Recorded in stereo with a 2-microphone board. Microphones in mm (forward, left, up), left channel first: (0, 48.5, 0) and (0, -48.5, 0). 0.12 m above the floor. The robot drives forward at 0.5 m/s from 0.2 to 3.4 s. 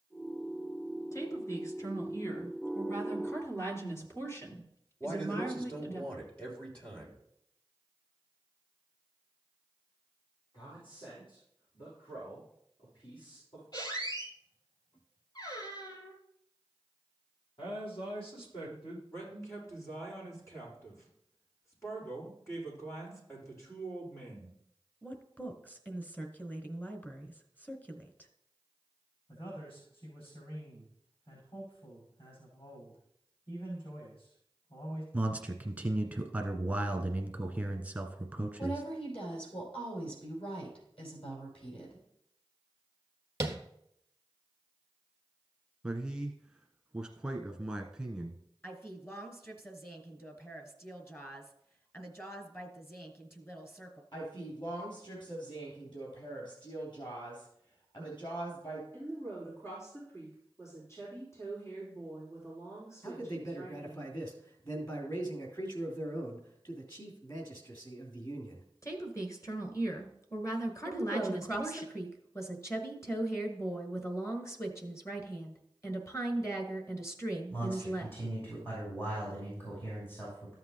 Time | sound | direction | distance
1.1 | a woman speaking | 35° left (ahead or behind) | 2.0 m
5.0 | a man speaking | 15° left (ahead or behind) | 4 m
10.5 | a man speaking | 60° left (ahead or behind) | 5 m
13.7 | a squeak | 50° left (ahead or behind) | 4 m
17.6 | a man speaking | 70° left (ahead or behind) | 5.5 m
19.1 | a man speaking | 30° left (ahead or behind) | 5.5 m
25.0 | a woman speaking | 15° left (ahead or behind) | 1.1 m
29.3 | a man speaking | 65° left (ahead or behind) | 5 m
35.1 | a man speaking | 15° right (ahead or behind) | 1.1 m
38.6 | a woman speaking | 70° left (ahead or behind) | 5.5 m
43.4 | tapping | 30° right (ahead or behind) | 1.6 m
45.8 | a man speaking | 10° right (ahead or behind) | 1.1 m
48.6 | a woman speaking | 25° left (ahead or behind) | 1.4 m
54.1 | a woman speaking | 55° left (ahead or behind) | 3 m
58.9 | a woman speaking | 30° left (ahead or behind) | 5 m
63.0 | a man speaking | 45° left (ahead or behind) | 3 m
68.8 | a woman speaking | 35° left (ahead or behind) | 1.5 m
70.8 | a woman speaking | 30° left (ahead or behind) | 1.6 m
77.5 | a man speaking | 20° left (ahead or behind) | 6 m